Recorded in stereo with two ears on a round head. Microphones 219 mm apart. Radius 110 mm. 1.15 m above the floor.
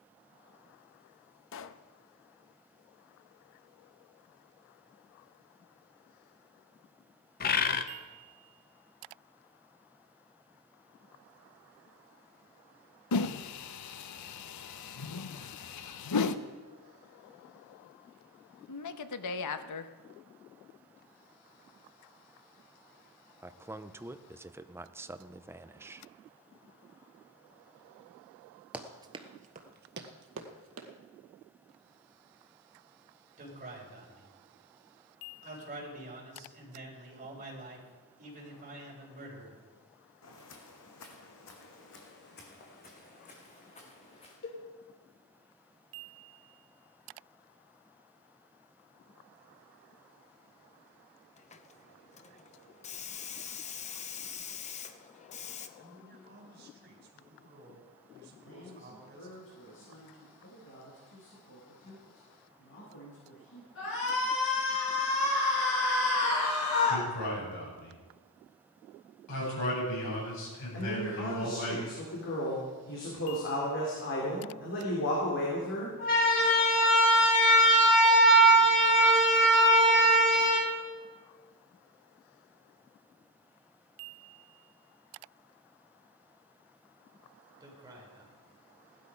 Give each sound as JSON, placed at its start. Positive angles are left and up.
{"t": 1.5, "sound": "a pop", "side_deg": 50, "distance_m": 0.6}
{"t": 7.4, "sound": "a bird", "side_deg": 35, "distance_m": 0.8}
{"t": 13.1, "sound": "a whoosh", "side_deg": 75, "distance_m": 0.8}
{"t": 18.7, "sound": "a woman speaking", "side_deg": 80, "distance_m": 1.0}
{"t": 23.4, "sound": "a man speaking", "side_deg": -10, "distance_m": 0.6}
{"t": 28.7, "sound": "running footsteps", "side_deg": -5, "distance_m": 1.2}
{"t": 33.4, "sound": "a man speaking", "side_deg": -30, "distance_m": 4.5}
{"t": 40.2, "sound": "footsteps", "side_deg": 70, "distance_m": 3.0}
{"t": 44.4, "sound": "a cowbell", "side_deg": 50, "distance_m": 2.0}
{"t": 51.4, "sound": "a hiss", "side_deg": 25, "distance_m": 0.8}
{"t": 55.8, "sound": "a man speaking", "side_deg": -45, "distance_m": 4.5}
{"t": 58.4, "sound": "a man speaking", "side_deg": 55, "distance_m": 8.5}
{"t": 63.8, "sound": "a shout", "side_deg": 55, "distance_m": 9.5}
{"t": 66.9, "sound": "a man speaking", "side_deg": 80, "distance_m": 9.0}
{"t": 70.7, "sound": "a man speaking", "side_deg": 50, "distance_m": 4.0}
{"t": 76.0, "sound": "a siren", "side_deg": 40, "distance_m": 8.5}
{"t": 87.6, "sound": "a man speaking", "side_deg": -15, "distance_m": 4.0}